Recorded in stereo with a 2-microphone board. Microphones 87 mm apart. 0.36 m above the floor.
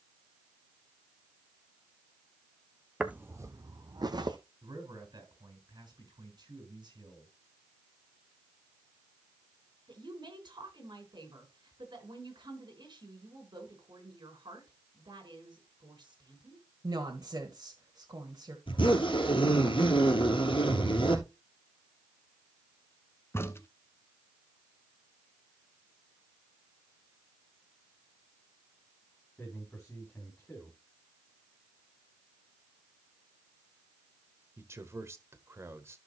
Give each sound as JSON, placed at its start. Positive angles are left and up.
{"t": 3.0, "sound": "footsteps", "side_deg": -10, "distance_m": 0.5}
{"t": 4.6, "sound": "a man speaking", "side_deg": -55, "distance_m": 4.5}
{"t": 9.9, "sound": "a woman speaking", "side_deg": -60, "distance_m": 3.5}
{"t": 16.8, "sound": "a woman speaking", "side_deg": -45, "distance_m": 1.5}
{"t": 18.7, "sound": "a zipper", "side_deg": 85, "distance_m": 3.0}
{"t": 23.3, "sound": "a crack", "side_deg": 30, "distance_m": 0.8}
{"t": 29.4, "sound": "a man speaking", "side_deg": 15, "distance_m": 3.0}
{"t": 34.6, "sound": "a man speaking", "side_deg": -30, "distance_m": 1.1}